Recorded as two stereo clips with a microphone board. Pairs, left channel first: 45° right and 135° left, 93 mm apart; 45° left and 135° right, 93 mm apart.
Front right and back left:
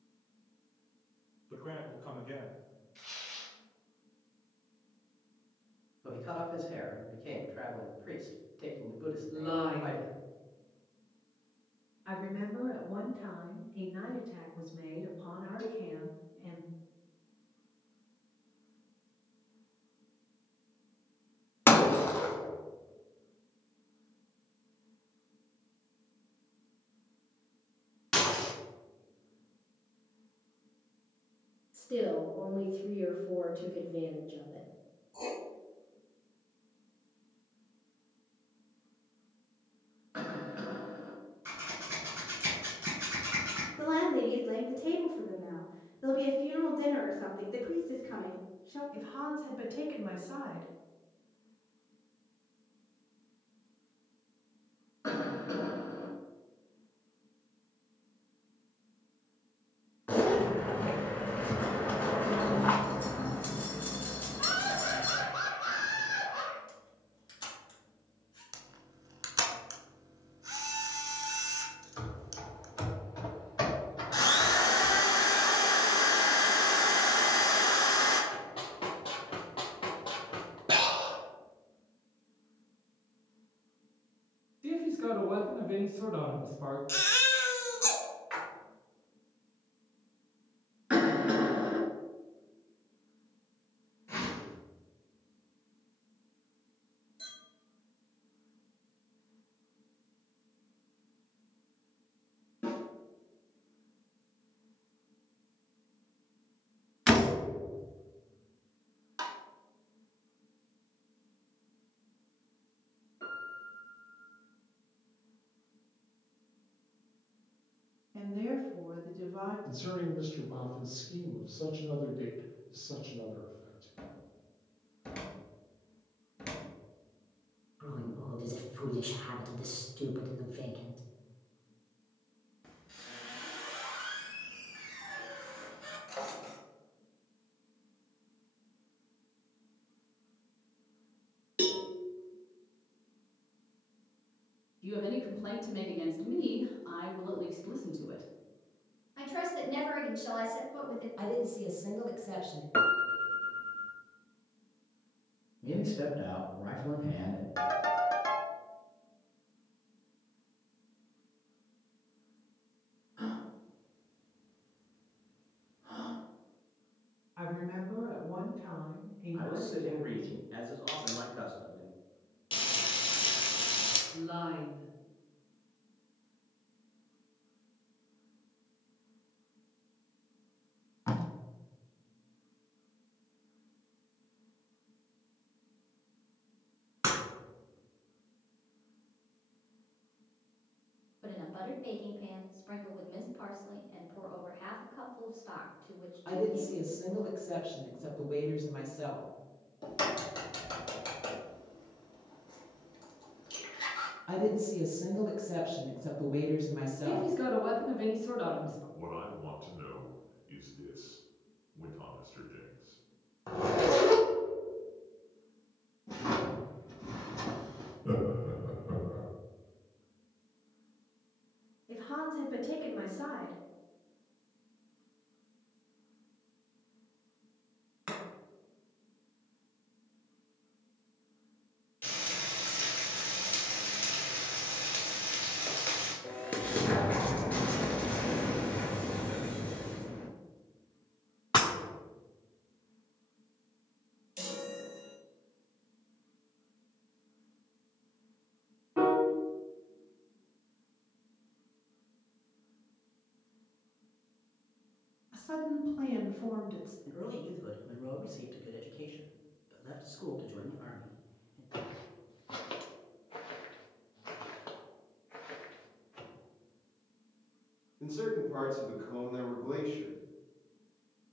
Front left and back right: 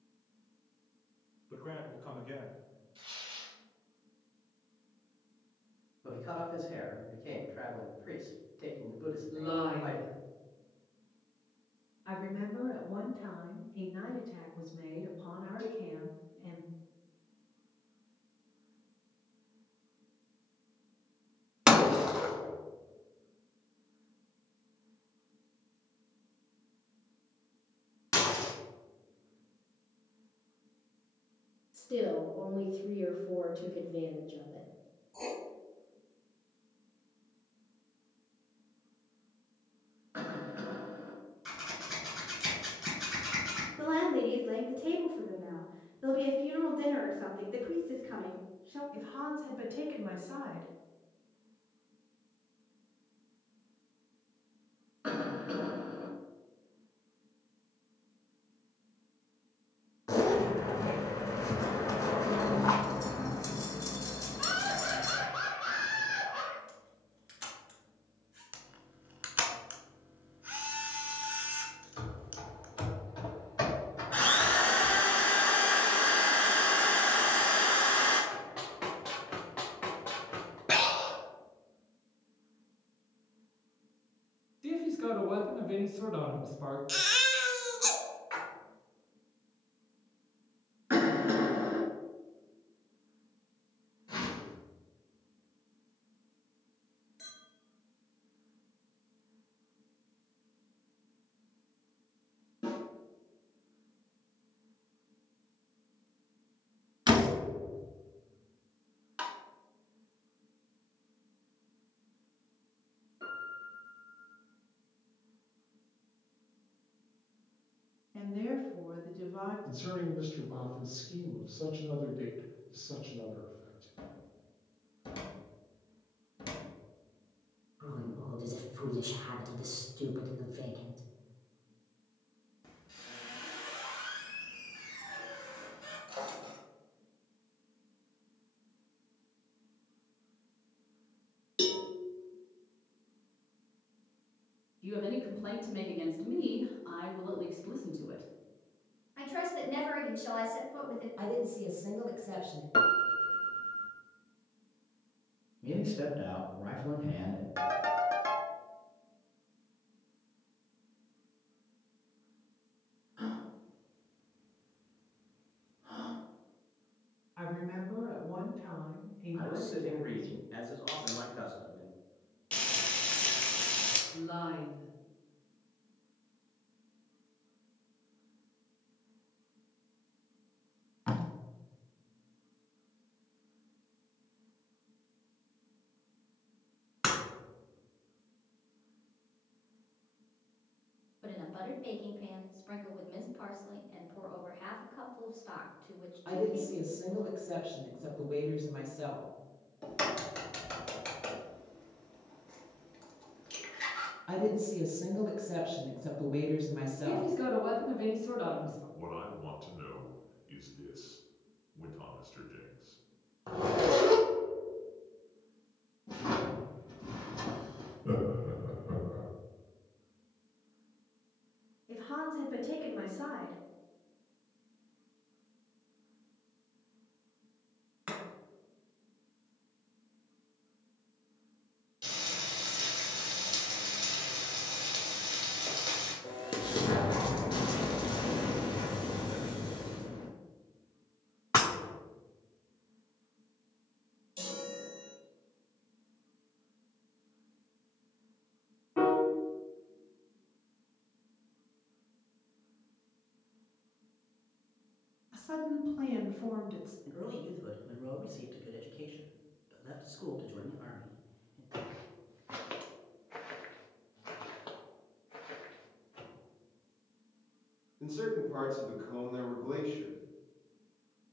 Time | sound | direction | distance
1.5 | a man speaking | 40° left | 1.4 m
3.0 | tearing paper | 135° right | 0.8 m
6.0 | a man speaking | 40° left | 1.6 m
9.3 | a woman speaking | 115° right | 1.6 m
12.1 | a woman speaking | 55° left | 1.7 m
15.6 | a cowbell | 5° right | 1.9 m
21.7 | breaking glass | 65° right | 0.7 m
28.1 | dishes clattering | 30° left | 1.1 m
31.7 | a woman speaking | 15° left | 1.9 m
35.1 | writing | 40° right | 0.9 m
40.1 | a cough | 160° right | 1.1 m
41.5 | scissors | 140° left | 1.6 m
43.8 | a woman speaking | 65° right | 1.7 m
48.9 | a woman speaking | 175° right | 1.1 m
55.0 | a cough | 70° right | 1.2 m
60.1 | a zipper | 15° left | 0.7 m
64.4 | laughter | 30° right | 1.6 m
66.7 | a camera shutter | 55° right | 1.7 m
68.5 | a camera shutter | 160° left | 0.5 m
72.0 | running footsteps | 25° left | 2.0 m
74.1 | a drill | 25° right | 0.6 m
78.3 | running footsteps | 60° right | 1.8 m
80.7 | breathing | 125° left | 0.5 m
84.6 | a man speaking | 140° left | 1.1 m
86.9 | a baby crying | 45° right | 0.5 m
88.3 | a splash | 45° left | 1.8 m
90.9 | a cough | 160° right | 1.6 m
94.1 | a whoosh | 10° left | 1.2 m
97.2 | a clink | 45° right | 1.7 m
102.6 | a snare drum | 20° left | 1.7 m
107.1 | a door slam | 135° right | 1.2 m
109.2 | tapping | 155° left | 0.5 m
113.2 | a piano | 95° right | 1.2 m
118.1 | a woman speaking | 110° left | 1.4 m
119.7 | a man speaking | 35° right | 1.8 m
124.0 | a cupboard door | 30° left | 0.8 m
127.8 | a woman speaking | 120° right | 1.3 m
132.6 | a squeak | 35° left | 1.2 m
136.1 | a drawer | 135° right | 0.9 m
141.6 | a cowbell | 65° left | 0.5 m
144.8 | a woman speaking | 10° right | 1.5 m
149.2 | a woman speaking | 20° right | 2.0 m
151.2 | a woman speaking | 160° right | 1.1 m
152.7 | a piano | 20° left | 0.6 m
155.6 | a man speaking | 30° right | 1.5 m
157.6 | a ringtone | 85° right | 0.7 m
163.2 | a gasp | 80° right | 1.9 m
167.4 | a woman speaking | 110° left | 1.5 m
169.3 | a man speaking | 80° left | 1.3 m
170.9 | a pop | 5° right | 0.8 m
172.5 | frying | 30° right | 0.5 m
174.1 | a woman speaking | 75° left | 1.2 m
181.1 | tape being pulled | 25° right | 0.6 m
187.0 | breaking glass | 140° left | 0.9 m
191.2 | a woman speaking | 20° right | 1.5 m
196.2 | a woman speaking | 90° right | 1.1 m
199.8 | a crack | 35° right | 1.1 m
204.3 | a woman speaking | 140° left | 1.3 m
207.0 | a man speaking | 40° left | 1.4 m
208.9 | a man speaking | 135° left | 1.1 m
213.5 | a zipper | 95° right | 1.4 m
216.1 | a drawer | 5° left | 1.6 m
218.1 | laughter | 155° right | 1.0 m
221.9 | a woman speaking | straight ahead | 1.9 m
228.1 | chopping | straight behind | 1.1 m
232.0 | frying | 110° right | 1.5 m
236.2 | an explosion | 25° left | 0.8 m
241.5 | breaking glass | 10° right | 1.6 m
244.4 | a chime | 145° right | 0.9 m
249.0 | a piano | 90° left | 0.8 m
255.3 | a woman speaking | 75° right | 1.2 m
257.1 | a man speaking | 5° right | 1.4 m
261.7 | footsteps | 85° right | 1.3 m
268.0 | a man speaking | 60° right | 1.4 m